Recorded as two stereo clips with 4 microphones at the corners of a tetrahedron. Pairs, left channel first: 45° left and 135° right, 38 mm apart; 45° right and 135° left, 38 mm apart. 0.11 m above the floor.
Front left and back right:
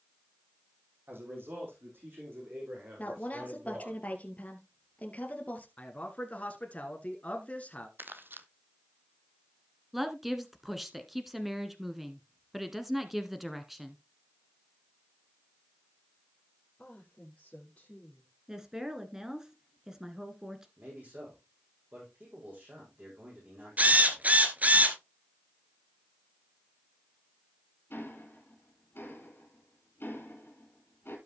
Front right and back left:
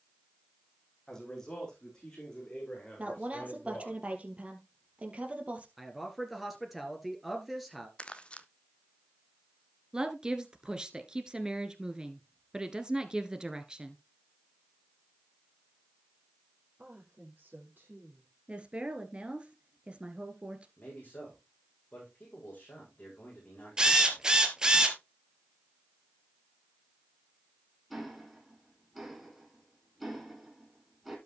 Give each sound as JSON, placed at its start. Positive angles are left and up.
{"t": 1.1, "sound": "a man speaking", "azimuth_deg": -120, "distance_m": 4.0}
{"t": 3.0, "sound": "a woman speaking", "azimuth_deg": 85, "distance_m": 2.0}
{"t": 5.8, "sound": "a man speaking", "azimuth_deg": 45, "distance_m": 1.4}
{"t": 8.0, "sound": "crumpling", "azimuth_deg": -105, "distance_m": 0.7}
{"t": 9.9, "sound": "a woman speaking", "azimuth_deg": 150, "distance_m": 1.1}
{"t": 16.8, "sound": "a woman speaking", "azimuth_deg": 105, "distance_m": 4.0}
{"t": 18.5, "sound": "a woman speaking", "azimuth_deg": 160, "distance_m": 1.4}
{"t": 20.8, "sound": "a man speaking", "azimuth_deg": -95, "distance_m": 6.0}
{"t": 23.8, "sound": "a drill", "azimuth_deg": -160, "distance_m": 1.4}
{"t": 27.9, "sound": "ticking", "azimuth_deg": 50, "distance_m": 3.5}